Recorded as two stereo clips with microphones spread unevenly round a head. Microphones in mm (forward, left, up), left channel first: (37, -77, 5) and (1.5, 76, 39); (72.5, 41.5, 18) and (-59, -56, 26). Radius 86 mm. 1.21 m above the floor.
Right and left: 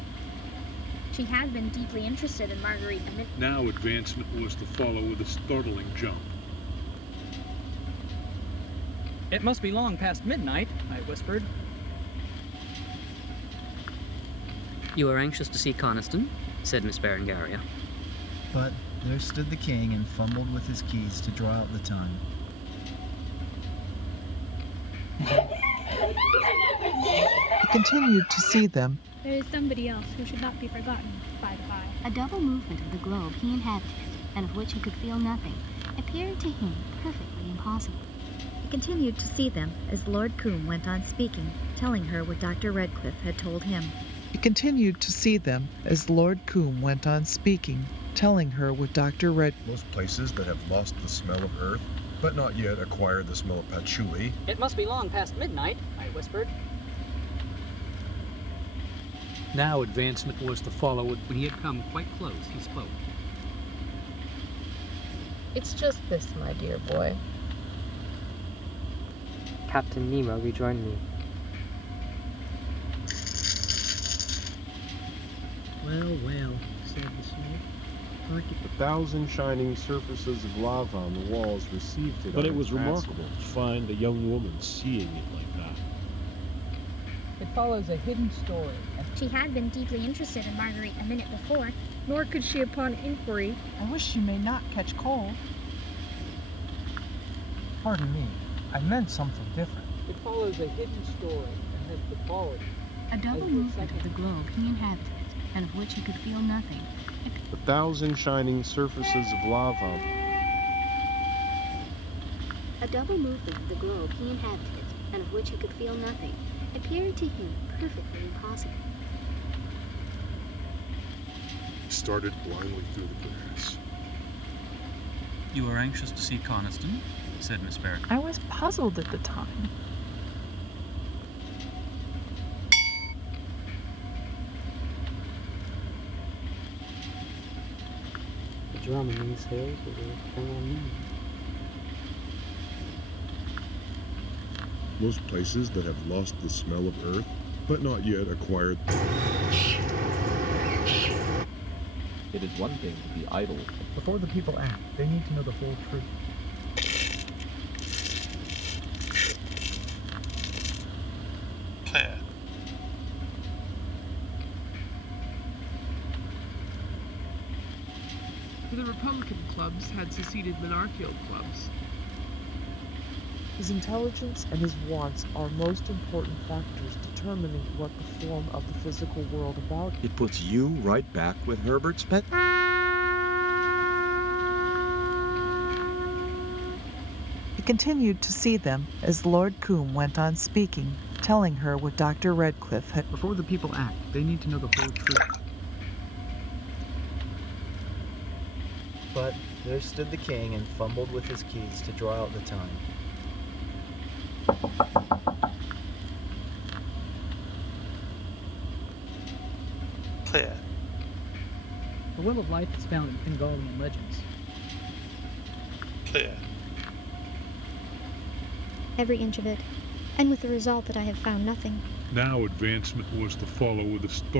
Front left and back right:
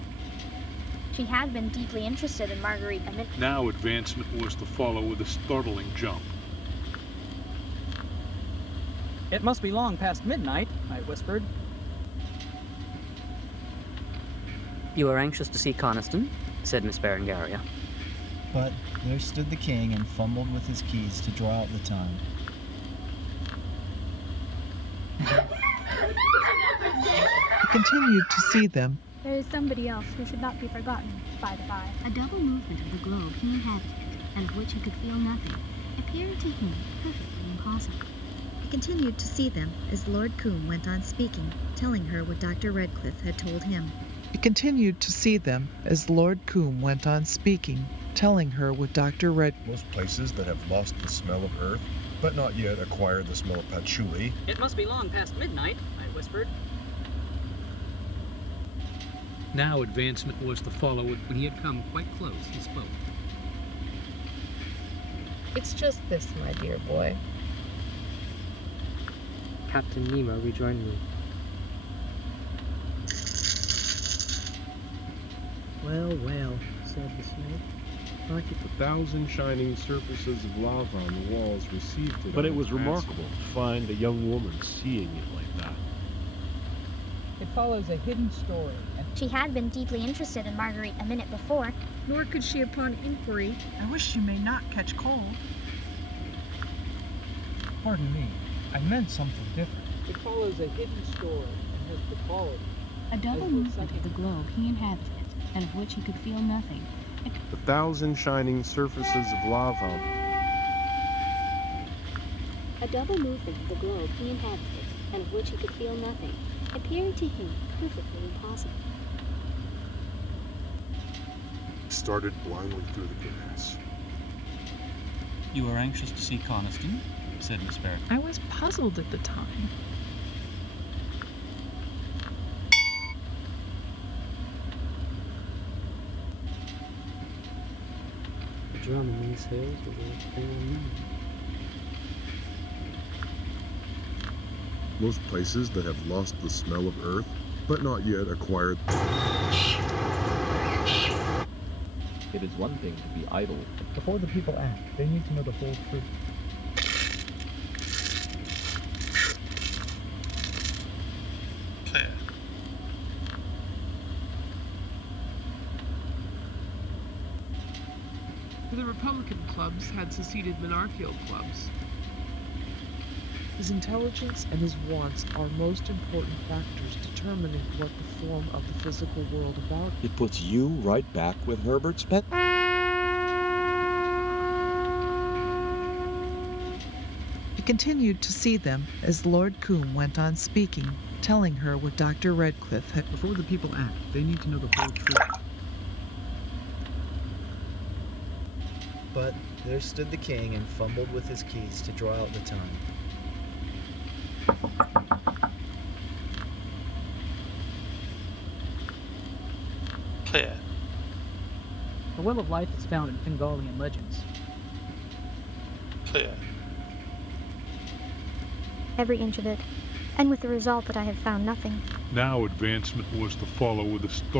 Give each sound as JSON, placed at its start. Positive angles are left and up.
{"t": 1.1, "sound": "a woman speaking", "azimuth_deg": -45}
{"t": 3.4, "sound": "a man speaking", "azimuth_deg": -55}
{"t": 9.3, "sound": "a man speaking", "azimuth_deg": 145}
{"t": 15.0, "sound": "a man speaking", "azimuth_deg": -65}
{"t": 18.5, "sound": "a man speaking", "azimuth_deg": -95}
{"t": 25.2, "sound": "a giggle", "azimuth_deg": -130}
{"t": 27.6, "sound": "a woman speaking", "azimuth_deg": 175}
{"t": 29.2, "sound": "a woman speaking", "azimuth_deg": -35}
{"t": 32.0, "sound": "a woman speaking", "azimuth_deg": 20}
{"t": 38.6, "sound": "a woman speaking", "azimuth_deg": 5}
{"t": 44.3, "sound": "a woman speaking", "azimuth_deg": -105}
{"t": 49.6, "sound": "a man speaking", "azimuth_deg": -105}
{"t": 54.5, "sound": "a man speaking", "azimuth_deg": 35}
{"t": 59.5, "sound": "a man speaking", "azimuth_deg": 30}
{"t": 61.3, "sound": "a man speaking", "azimuth_deg": -170}
{"t": 65.5, "sound": "a woman speaking", "azimuth_deg": 165}
{"t": 69.7, "sound": "a man speaking", "azimuth_deg": 10}
{"t": 73.1, "sound": "a dropped coin", "azimuth_deg": -120}
{"t": 75.8, "sound": "a man speaking", "azimuth_deg": -70}
{"t": 78.6, "sound": "a man speaking", "azimuth_deg": 30}
{"t": 82.3, "sound": "a man speaking", "azimuth_deg": 140}
{"t": 87.4, "sound": "a woman speaking", "azimuth_deg": 165}
{"t": 89.2, "sound": "a woman speaking", "azimuth_deg": -50}
{"t": 92.1, "sound": "a woman speaking", "azimuth_deg": 25}
{"t": 93.8, "sound": "a woman speaking", "azimuth_deg": -145}
{"t": 97.8, "sound": "a man speaking", "azimuth_deg": -5}
{"t": 100.1, "sound": "a woman speaking", "azimuth_deg": 165}
{"t": 103.1, "sound": "a woman speaking", "azimuth_deg": 90}
{"t": 107.5, "sound": "a man speaking", "azimuth_deg": 55}
{"t": 109.0, "sound": "a flute", "azimuth_deg": -30}
{"t": 112.8, "sound": "a woman speaking", "azimuth_deg": 95}
{"t": 121.9, "sound": "a man speaking", "azimuth_deg": 145}
{"t": 125.5, "sound": "a man speaking", "azimuth_deg": 90}
{"t": 128.1, "sound": "a woman speaking", "azimuth_deg": 25}
{"t": 132.7, "sound": "a bell", "azimuth_deg": 125}
{"t": 138.7, "sound": "a man speaking", "azimuth_deg": -165}
{"t": 145.0, "sound": "a man speaking", "azimuth_deg": -35}
{"t": 148.9, "sound": "a bird", "azimuth_deg": 130}
{"t": 152.3, "sound": "a man speaking", "azimuth_deg": 165}
{"t": 154.0, "sound": "a man speaking", "azimuth_deg": 90}
{"t": 156.8, "sound": "crushing", "azimuth_deg": -130}
{"t": 161.9, "sound": "a man speaking", "azimuth_deg": 15}
{"t": 168.7, "sound": "a woman speaking", "azimuth_deg": -110}
{"t": 173.6, "sound": "a woman speaking", "azimuth_deg": -140}
{"t": 180.0, "sound": "a man speaking", "azimuth_deg": 90}
{"t": 182.3, "sound": "a trumpet", "azimuth_deg": 120}
{"t": 187.6, "sound": "a woman speaking", "azimuth_deg": 25}
{"t": 193.1, "sound": "a man speaking", "azimuth_deg": 5}
{"t": 194.7, "sound": "dripping", "azimuth_deg": -65}
{"t": 199.1, "sound": "a man speaking", "azimuth_deg": 180}
{"t": 204.5, "sound": "knocking", "azimuth_deg": -150}
{"t": 210.3, "sound": "a man speaking", "azimuth_deg": -40}
{"t": 212.2, "sound": "a man speaking", "azimuth_deg": -50}
{"t": 216.1, "sound": "a man speaking", "azimuth_deg": 155}
{"t": 219.0, "sound": "a woman speaking", "azimuth_deg": -65}
{"t": 222.1, "sound": "a man speaking", "azimuth_deg": 115}